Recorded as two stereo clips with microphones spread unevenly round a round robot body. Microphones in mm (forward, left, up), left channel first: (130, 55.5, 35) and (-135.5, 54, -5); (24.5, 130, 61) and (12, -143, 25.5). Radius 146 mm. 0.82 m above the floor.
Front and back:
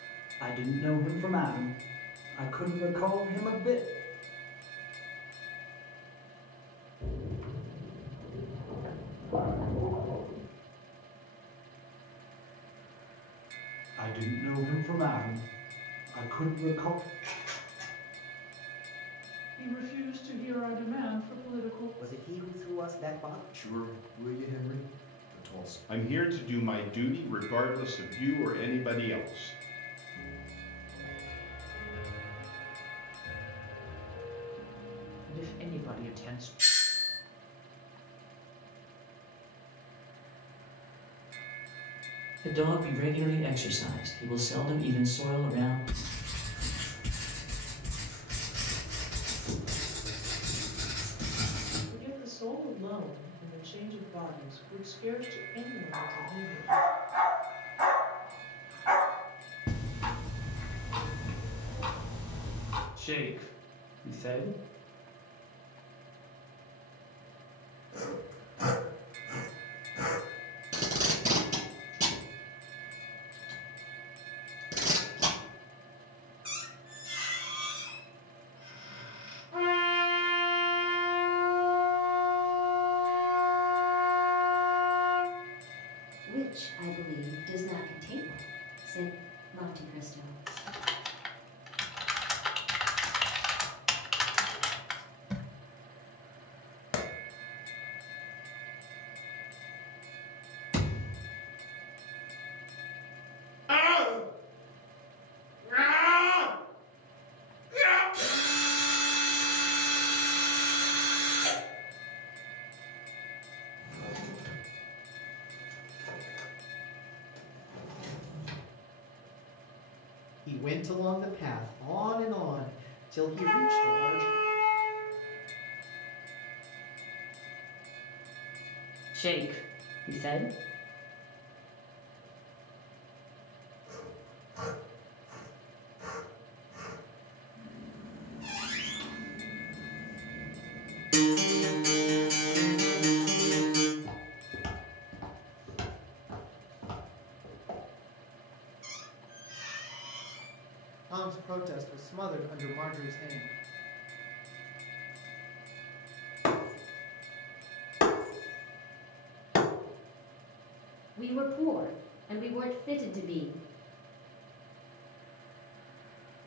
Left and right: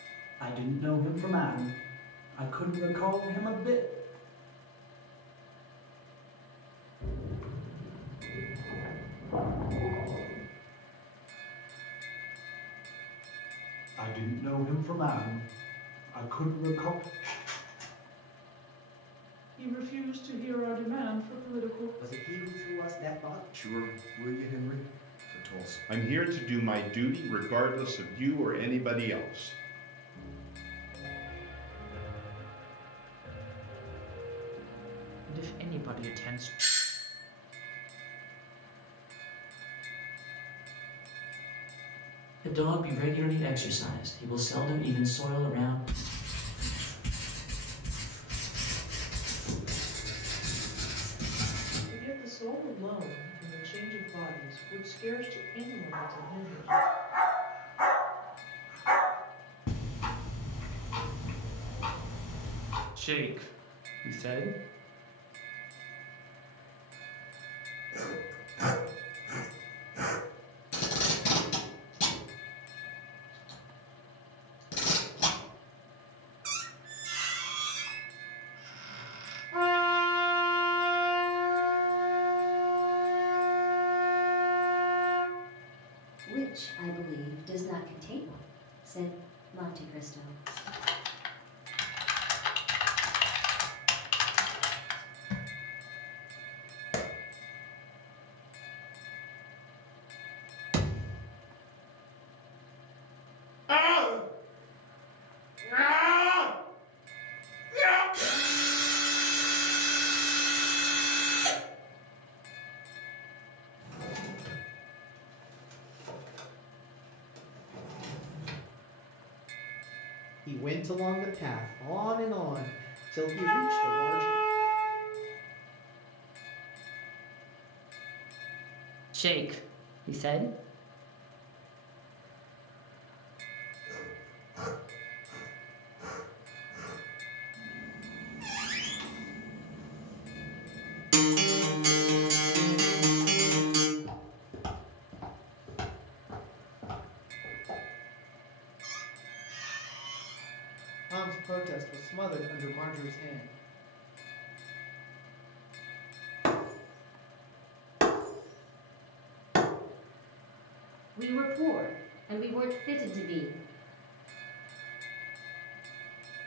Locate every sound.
0.4 s a man speaking: 95° right, 1.4 m
7.0 s a splash: 115° left, 0.9 m
14.0 s a man speaking: 150° left, 1.2 m
17.0 s tearing paper: 130° left, 1.2 m
19.6 s a woman speaking: 50° right, 1.2 m
22.0 s a man speaking: 120° left, 0.8 m
23.5 s a man speaking: 55° right, 0.7 m
25.9 s a man speaking: 70° right, 0.5 m
30.1 s a piano: 20° right, 1.1 m
35.3 s a woman speaking: 95° right, 0.5 m
36.6 s a doorbell: 135° right, 1.5 m
42.4 s a man speaking: 125° left, 1.2 m
45.9 s writing: 145° left, 1.7 m
51.9 s a woman speaking: 160° left, 1.9 m
55.9 s a dog barking: 115° left, 1.6 m
59.7 s ticking: 105° left, 1.3 m
63.0 s a woman speaking: 85° right, 0.7 m
67.9 s sawing: 130° right, 1.2 m
70.7 s tape being pulled: 115° left, 2 m
76.4 s a squeak: 110° right, 0.8 m
79.5 s a trumpet: 140° right, 1.0 m
86.3 s a woman speaking: 165° left, 1.6 m
90.5 s typing on a keyboard: 95° left, 0.5 m
96.9 s a clap: 20° left, 0.7 m
100.7 s a thud: 110° right, 1.0 m
103.7 s a scream: 165° left, 1.7 m
108.1 s a drill: 145° right, 1.0 m
113.8 s a drawer: 130° right, 1.1 m
120.5 s a man speaking: 5° right, 0.5 m
123.4 s a flute: 125° left, 1.9 m
129.1 s a woman speaking: 90° right, 0.5 m
133.8 s sawing: 170° right, 1.6 m
137.6 s a squeak: 100° right, 1.2 m
141.1 s a guitar: 115° right, 0.7 m
144.0 s footsteps: 65° right, 0.8 m; by 147.8 s 155° left, 2 m
148.8 s a squeak: 150° right, 1.0 m
151.1 s a man speaking: 145° left, 0.6 m
156.4 s breaking glass: 35° right, 0.7 m
161.2 s a woman speaking: 95° right, 1.1 m